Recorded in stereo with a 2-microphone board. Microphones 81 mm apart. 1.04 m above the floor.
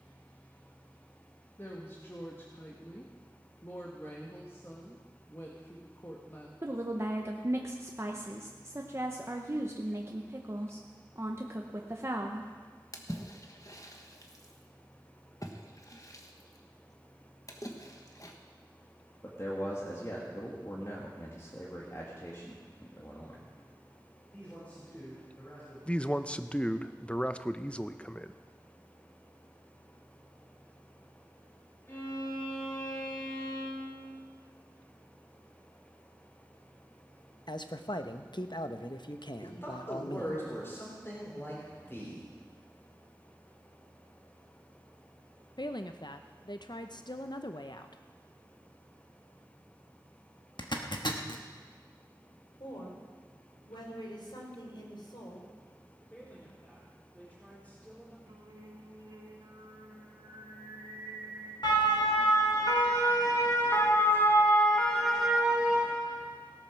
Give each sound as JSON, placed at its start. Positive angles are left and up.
{"t": 1.6, "sound": "a woman speaking", "side_deg": 30, "distance_m": 1.6}
{"t": 6.6, "sound": "a woman speaking", "side_deg": -35, "distance_m": 0.9}
{"t": 12.9, "sound": "a splash", "side_deg": 45, "distance_m": 1.3}
{"t": 19.2, "sound": "a man speaking", "side_deg": 35, "distance_m": 1.8}
{"t": 24.3, "sound": "a man speaking", "side_deg": 20, "distance_m": 5.5}
{"t": 25.9, "sound": "a man speaking", "side_deg": 15, "distance_m": 0.5}
{"t": 31.9, "sound": "a violin", "side_deg": 40, "distance_m": 7.5}
{"t": 37.5, "sound": "a man speaking", "side_deg": 70, "distance_m": 0.8}
{"t": 39.4, "sound": "a man speaking", "side_deg": 30, "distance_m": 3.5}
{"t": 45.6, "sound": "a woman speaking", "side_deg": 65, "distance_m": 0.5}
{"t": 50.6, "sound": "a zipper", "side_deg": 70, "distance_m": 1.1}
{"t": 52.6, "sound": "a woman speaking", "side_deg": 70, "distance_m": 3.5}
{"t": 56.1, "sound": "a woman speaking", "side_deg": 15, "distance_m": 4.0}
{"t": 58.3, "sound": "singing", "side_deg": -70, "distance_m": 2.0}
{"t": 61.6, "sound": "a siren", "side_deg": 70, "distance_m": 2.5}